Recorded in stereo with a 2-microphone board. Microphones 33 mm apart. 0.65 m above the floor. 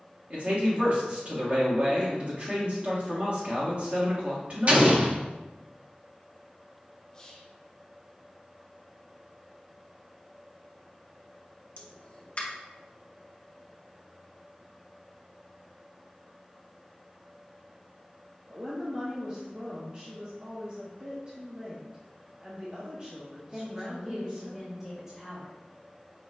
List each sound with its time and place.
0.3 s a man speaking: 40° right (ahead or behind), 1.1 m
4.7 s an explosion: 40° right (ahead or behind), 0.7 m
7.1 s whispering: 20° left (ahead or behind), 0.7 m
11.8 s a pop: 40° left (ahead or behind), 0.7 m
18.5 s a woman speaking: 30° right (ahead or behind), 0.7 m
23.5 s a woman speaking: 15° right (ahead or behind), 1.3 m